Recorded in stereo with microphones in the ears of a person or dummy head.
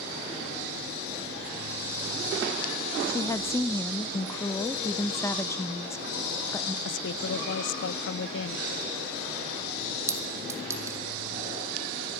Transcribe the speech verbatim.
She had seen him in cruel, even savage moods, but a sweet little voice spoke from within.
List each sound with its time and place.
3.1 s a woman speaking: 15° left (ahead or behind), 0.8 m
6.8 s a woman speaking: 65° left (ahead or behind), 0.9 m
10.1 s a clink: 20° right (ahead or behind), 1.2 m